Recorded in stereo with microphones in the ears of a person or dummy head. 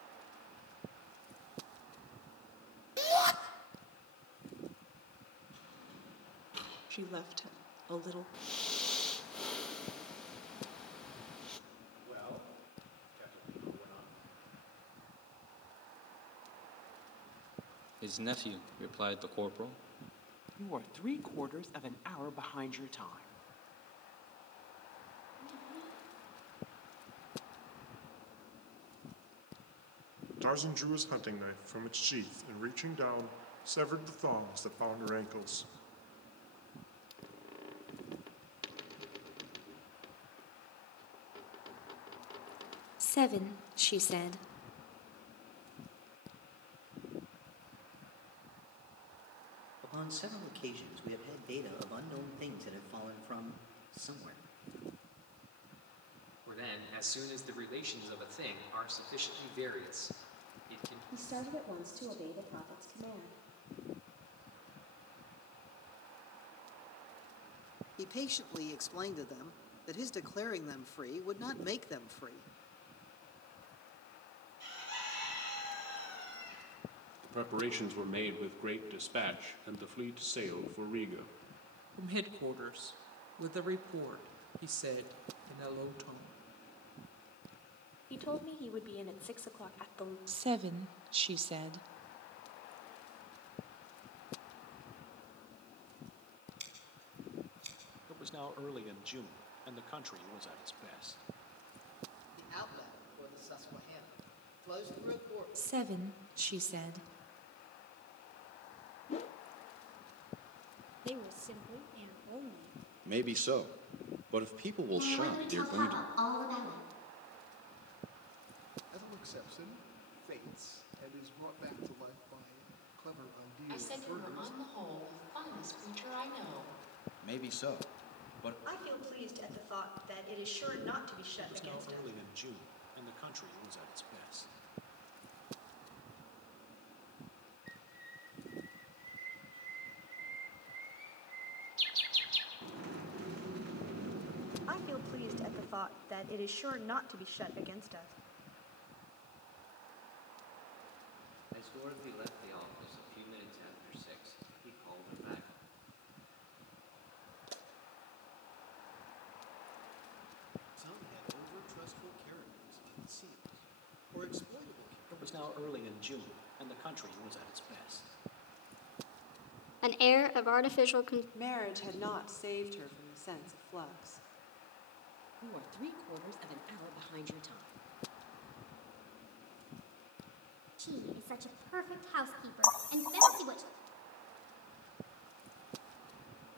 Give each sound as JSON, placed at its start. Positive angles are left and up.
{"t": 3.0, "sound": "a shout", "side_deg": -20, "distance_m": 1.4}
{"t": 5.5, "sound": "a drawer", "side_deg": -40, "distance_m": 5.5}
{"t": 6.9, "sound": "a woman speaking", "side_deg": -25, "distance_m": 0.8}
{"t": 8.3, "sound": "breathing", "side_deg": 5, "distance_m": 0.6}
{"t": 12.0, "sound": "a man speaking", "side_deg": -60, "distance_m": 5.0}
{"t": 18.0, "sound": "a man speaking", "side_deg": -25, "distance_m": 0.6}
{"t": 20.6, "sound": "a woman speaking", "side_deg": 10, "distance_m": 1.0}
{"t": 25.4, "sound": "a child speaking", "side_deg": -70, "distance_m": 6.0}
{"t": 30.4, "sound": "a man speaking", "side_deg": -65, "distance_m": 1.0}
{"t": 37.1, "sound": "a squeak", "side_deg": -25, "distance_m": 1.6}
{"t": 43.0, "sound": "a woman speaking", "side_deg": 50, "distance_m": 0.8}
{"t": 49.8, "sound": "a man speaking", "side_deg": -45, "distance_m": 3.0}
{"t": 56.5, "sound": "a man speaking", "side_deg": -75, "distance_m": 3.0}
{"t": 61.1, "sound": "a woman speaking", "side_deg": -45, "distance_m": 2.5}
{"t": 68.0, "sound": "a man speaking", "side_deg": 15, "distance_m": 0.6}
{"t": 74.6, "sound": "a bird", "side_deg": -65, "distance_m": 9.5}
{"t": 77.2, "sound": "a man speaking", "side_deg": -35, "distance_m": 1.1}
{"t": 82.0, "sound": "a woman speaking", "side_deg": -75, "distance_m": 1.0}
{"t": 88.1, "sound": "a woman speaking", "side_deg": 10, "distance_m": 1.9}
{"t": 90.3, "sound": "a woman speaking", "side_deg": -35, "distance_m": 0.6}
{"t": 96.6, "sound": "scissors", "side_deg": -40, "distance_m": 5.0}
{"t": 98.1, "sound": "a man speaking", "side_deg": -5, "distance_m": 1.0}
{"t": 102.4, "sound": "a man speaking", "side_deg": -85, "distance_m": 4.5}
{"t": 105.5, "sound": "a woman speaking", "side_deg": -50, "distance_m": 1.1}
{"t": 109.1, "sound": "a whoosh", "side_deg": 30, "distance_m": 0.5}
{"t": 111.0, "sound": "a woman speaking", "side_deg": -35, "distance_m": 1.0}
{"t": 113.0, "sound": "a man speaking", "side_deg": -45, "distance_m": 0.9}
{"t": 115.0, "sound": "a woman speaking", "side_deg": -85, "distance_m": 9.0}
{"t": 118.9, "sound": "a man speaking", "side_deg": -60, "distance_m": 1.9}
{"t": 123.7, "sound": "a woman speaking", "side_deg": -40, "distance_m": 6.0}
{"t": 127.2, "sound": "a man speaking", "side_deg": 60, "distance_m": 1.1}
{"t": 128.7, "sound": "a woman speaking", "side_deg": -85, "distance_m": 4.5}
{"t": 131.4, "sound": "a man speaking", "side_deg": -70, "distance_m": 1.5}
{"t": 137.7, "sound": "a bird", "side_deg": -75, "distance_m": 1.8}
{"t": 142.6, "sound": "a sliding door", "side_deg": -60, "distance_m": 0.8}
{"t": 144.7, "sound": "a woman speaking", "side_deg": -15, "distance_m": 1.1}
{"t": 151.5, "sound": "a man speaking", "side_deg": -80, "distance_m": 2.5}
{"t": 157.5, "sound": "a pop", "side_deg": -65, "distance_m": 1.4}
{"t": 160.8, "sound": "a man speaking", "side_deg": -45, "distance_m": 2.0}
{"t": 165.1, "sound": "a man speaking", "side_deg": -5, "distance_m": 1.9}
{"t": 169.8, "sound": "a woman speaking", "side_deg": 80, "distance_m": 0.6}
{"t": 171.3, "sound": "a woman speaking", "side_deg": 20, "distance_m": 1.5}
{"t": 175.4, "sound": "a woman speaking", "side_deg": -50, "distance_m": 1.7}
{"t": 180.8, "sound": "a woman speaking", "side_deg": -80, "distance_m": 1.5}
{"t": 182.6, "sound": "knocking", "side_deg": 10, "distance_m": 0.5}